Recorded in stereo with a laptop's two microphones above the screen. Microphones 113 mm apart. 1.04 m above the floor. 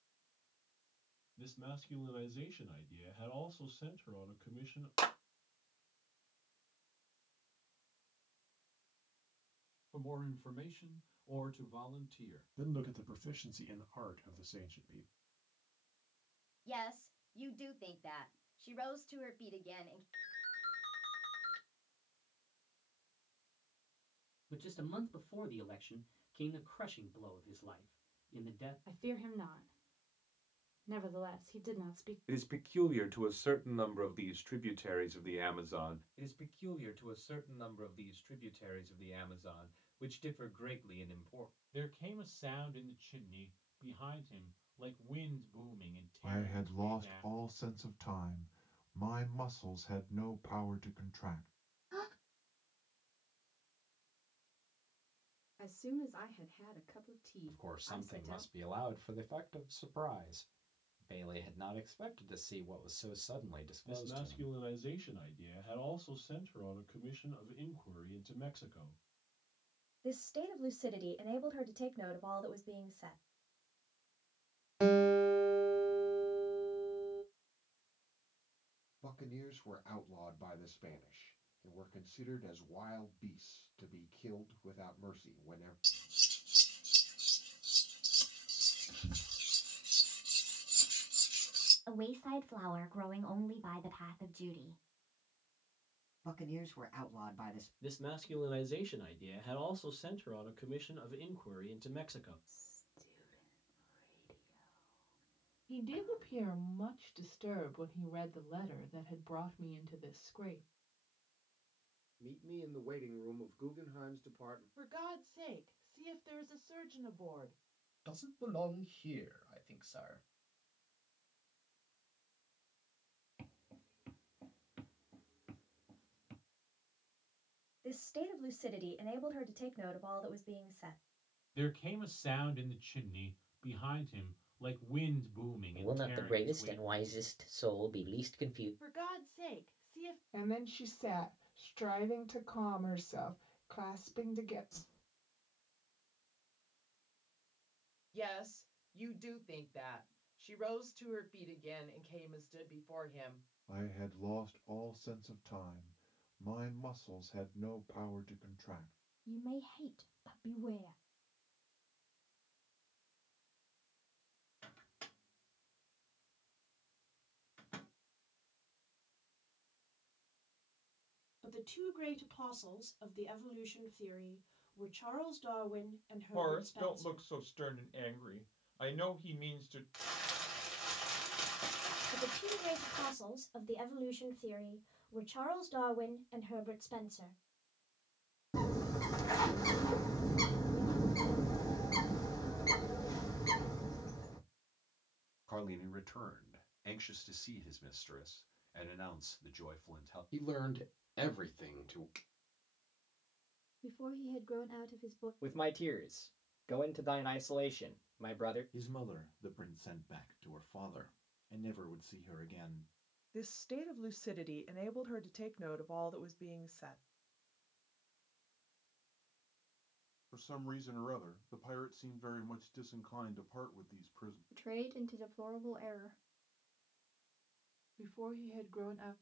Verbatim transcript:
This masculinization idea had also sent her on a commission for more information or to volunteer. Then look at the proficiency in art of this ancient people. Yes, you do think that. She rose to her feet again and... But just a month before the election came the crushing blow of his life, in the death... I fear him not. Nevertheless, he did not speak... It is peculiar to a certain number of these tributaries of the Amazon. It is peculiar to a certain number of these tributaries of the Amazon, which differ greatly in importance. There came a sound in the chimney behind him, like wind booming and tearing. I had lost all sense of time. My muscles had no power to contract. As soon as I had had a cup of tea... Of course, something must be allowed for the effect of surprise. Bailey had not expected to see what was so suddenly disclosed to him. This masculinization idea had also sent her on a commission of inquiry into Mexico. This state of lucidity enabled her to take note of all that was being said. Buccaneers were outlawed by the Spanish and were considered as wild beasts to be killed without mercy whenever... A wayside flower growing only by the path of duty. Buccaneers were outlawed by this... This masculinization idea had also sent her on a commission of inquiry into Mexico. Student radio. He did appear much disturbed when he read the letter that had brought me into this scrape. Meet me in the waiting room of Guggenheim's department. For God's sake, see if there is a surgeon aboard. Doesn't belong here, I think, sir. This state of lucidity enabled her to take note of all that was being said. There came a sound in the chimney behind him, like wind booming and Will not the greatest and wisest soul be least confused? For God's sake, see if... And then she sat, striving to calm herself, clasping together... Yes, you do think that. She rose to her feet again and came and stood before him. I had lost all sense of time. My muscles had no power to contract. You may hate, but beware. But the two great apostles of the evolution theory were Charles Darwin and Herbert Horace, Spencer. Don't look so stern and angry. I know he means to... But the two great apostles of the evolution theory were Charles Darwin and Herbert Spencer. Carlini returned, anxious to see his mistress and announce the joyful intelligence. He learned everything to... Before he had grown out of his book... With my tears, go into thine isolation, my brother. His mother, the prince sent back to her father, and never would see her again. This state of lucidity enabled her to take note of all that was being said. For some reason or other, the pirate seemed very much disinclined to part with these prisoners. Betrayed into deplorable error. Before he had grown up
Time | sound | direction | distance
1.4 | a man speaking | 30° left (ahead or behind) | 1.6 m
5.0 | a clap | 40° left (ahead or behind) | 1.0 m
9.9 | a man speaking | 60° left (ahead or behind) | 1.3 m
12.6 | a man speaking | 40° right (ahead or behind) | 1.3 m
16.7 | a woman speaking | 10° left (ahead or behind) | 0.9 m
20.1 | a ringtone | 80° left | 0.7 m
24.5 | a man speaking | 75° left (ahead or behind) | 1.2 m
28.9 | a woman speaking | 40° right (ahead or behind) | 0.9 m
32.3 | a man speaking | 20° right (ahead or behind) | 0.7 m
36.2 | a man speaking | 60° left (ahead or behind) | 1.4 m
41.7 | a man speaking | 35° right (ahead or behind) | 1.1 m
46.2 | a man speaking | 25° left (ahead or behind) | 1.6 m
51.9 | a gasp | 5° right (ahead or behind) | 0.7 m
55.6 | a woman speaking | 25° left (ahead or behind) | 0.6 m
57.5 | a man speaking | 40° right (ahead or behind) | 0.6 m
63.9 | a man speaking | 40° left (ahead or behind) | 1.4 m
70.0 | a woman speaking | 40° right (ahead or behind) | 0.8 m
74.8 | a guitar | 5° right (ahead or behind) | 0.7 m
79.0 | a man speaking | 65° left (ahead or behind) | 0.6 m
85.8 | scissors | 40° right (ahead or behind) | 0.6 m
91.9 | a woman speaking | 20° right (ahead or behind) | 1.2 m
96.2 | a man speaking | 15° left (ahead or behind) | 0.9 m
97.8 | a man speaking | 5° left (ahead or behind) | 1.0 m
102.5 | whispering | 35° left (ahead or behind) | 0.7 m
105.7 | a woman speaking | 50° left (ahead or behind) | 1.1 m
112.2 | a man speaking | 25° right (ahead or behind) | 0.8 m
114.8 | a woman speaking | 40° right (ahead or behind) | 0.7 m
118.0 | a man speaking | centre (ahead or behind) | 1.1 m
123.4 | footsteps | 15° right (ahead or behind) | 1.4 m
127.8 | a woman speaking | 15° right (ahead or behind) | 1.1 m
131.6 | a man speaking | 40° left (ahead or behind) | 1.4 m
135.8 | a man speaking | 35° right (ahead or behind) | 0.5 m
138.8 | a woman speaking | 10° left (ahead or behind) | 1.0 m
140.3 | a woman speaking | 50° left (ahead or behind) | 1.2 m
144.7 | a whoosh | 25° left (ahead or behind) | 0.7 m
148.1 | a woman speaking | 5° left (ahead or behind) | 1.2 m
153.7 | a man speaking | 35° left (ahead or behind) | 0.8 m
159.3 | a woman speaking | 35° left (ahead or behind) | 0.6 m
164.6 | a microwave | 10° left (ahead or behind) | 0.9 m
171.4 | a woman speaking | 65° left (ahead or behind) | 1.2 m
176.3 | a woman speaking | 60° left (ahead or behind) | 0.7 m
179.9 | crumpling | centre (ahead or behind) | 1.2 m
182.1 | a woman speaking | 50° left (ahead or behind) | 1.2 m
188.5 | a bird | 30° left (ahead or behind) | 0.8 m
195.5 | a man speaking | 35° left (ahead or behind) | 0.6 m
200.3 | a man speaking | 45° left (ahead or behind) | 0.8 m
202.2 | a finger snap | 5° right (ahead or behind) | 0.8 m
203.8 | a woman speaking | 40° left (ahead or behind) | 0.8 m
205.4 | a man speaking | 30° left (ahead or behind) | 0.9 m
208.7 | a man speaking | 55° left (ahead or behind) | 0.7 m
213.3 | a woman speaking | 5° left (ahead or behind) | 0.6 m
220.3 | a man speaking | 35° left (ahead or behind) | 0.7 m
224.5 | a woman speaking | 25° right (ahead or behind) | 0.7 m
228.0 | a woman speaking | 10° right (ahead or behind) | 0.8 m